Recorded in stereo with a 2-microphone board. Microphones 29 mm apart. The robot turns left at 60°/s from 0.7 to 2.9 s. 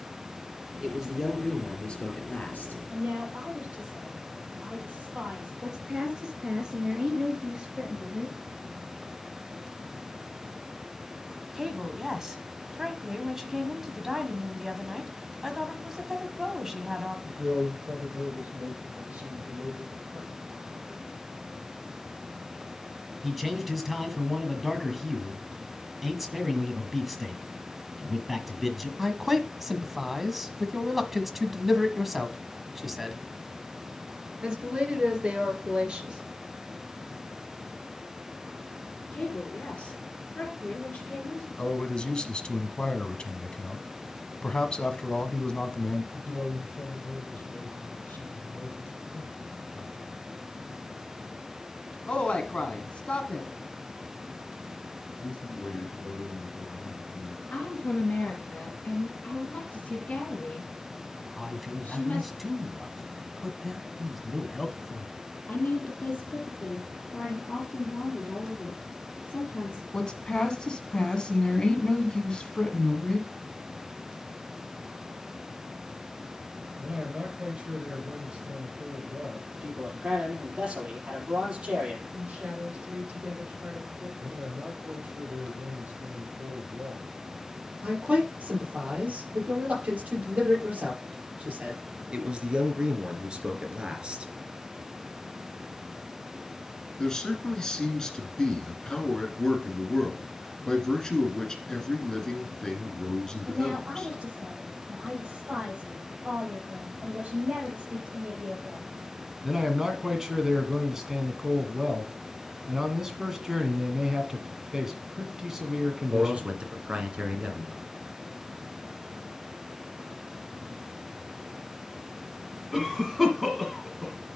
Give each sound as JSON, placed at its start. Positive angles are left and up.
{"t": 0.8, "sound": "a man speaking", "azimuth_deg": -145, "distance_m": 4.0}
{"t": 2.9, "sound": "a woman speaking", "side_deg": -65, "distance_m": 6.5}
{"t": 5.6, "sound": "a woman speaking", "side_deg": -30, "distance_m": 3.0}
{"t": 11.5, "sound": "a woman speaking", "side_deg": -15, "distance_m": 1.3}
{"t": 17.3, "sound": "a man speaking", "side_deg": -60, "distance_m": 6.0}
{"t": 23.2, "sound": "a man speaking", "side_deg": -5, "distance_m": 1.6}
{"t": 29.0, "sound": "a man speaking", "side_deg": -5, "distance_m": 1.1}
{"t": 34.4, "sound": "a woman speaking", "side_deg": -35, "distance_m": 3.5}
{"t": 39.1, "sound": "a woman speaking", "side_deg": 50, "distance_m": 3.5}
{"t": 41.6, "sound": "a man speaking", "side_deg": 30, "distance_m": 1.1}
{"t": 46.1, "sound": "a man speaking", "side_deg": 75, "distance_m": 4.0}
{"t": 52.1, "sound": "a man speaking", "side_deg": 40, "distance_m": 1.6}
{"t": 55.2, "sound": "a man speaking", "side_deg": 60, "distance_m": 2.5}
{"t": 57.5, "sound": "a woman speaking", "side_deg": 55, "distance_m": 2.5}
{"t": 61.4, "sound": "a man speaking", "side_deg": 0, "distance_m": 1.2}
{"t": 65.5, "sound": "a woman speaking", "side_deg": 75, "distance_m": 4.0}
{"t": 69.9, "sound": "a woman speaking", "side_deg": 30, "distance_m": 1.8}
{"t": 76.8, "sound": "a man speaking", "side_deg": -35, "distance_m": 1.8}
{"t": 79.5, "sound": "a man speaking", "side_deg": -40, "distance_m": 5.0}
{"t": 82.1, "sound": "a woman speaking", "side_deg": -55, "distance_m": 6.5}
{"t": 84.2, "sound": "a man speaking", "side_deg": -70, "distance_m": 5.5}
{"t": 87.8, "sound": "a man speaking", "side_deg": -60, "distance_m": 5.0}
{"t": 92.1, "sound": "a man speaking", "side_deg": -35, "distance_m": 2.5}
{"t": 97.0, "sound": "a man speaking", "side_deg": 20, "distance_m": 2.0}
{"t": 103.5, "sound": "a woman speaking", "side_deg": -35, "distance_m": 5.5}
{"t": 109.4, "sound": "a man speaking", "side_deg": -15, "distance_m": 1.9}
{"t": 116.1, "sound": "a man speaking", "side_deg": -40, "distance_m": 1.9}
{"t": 122.7, "sound": "a cough", "side_deg": 5, "distance_m": 1.6}